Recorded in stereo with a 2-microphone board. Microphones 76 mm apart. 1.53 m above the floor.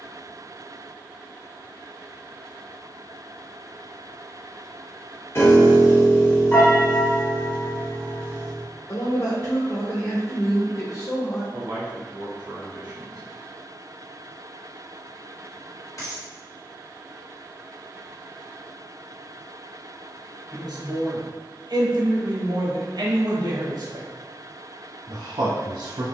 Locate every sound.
5.3 s a piano: 35° left (ahead or behind), 1.4 m
8.9 s a man speaking: 50° left (ahead or behind), 0.7 m
11.5 s a man speaking: 65° right (ahead or behind), 1.5 m
16.0 s a dropped coin: 45° left (ahead or behind), 1.6 m
20.5 s a man speaking: 65° right (ahead or behind), 1.3 m
25.1 s a man speaking: 75° right (ahead or behind), 0.8 m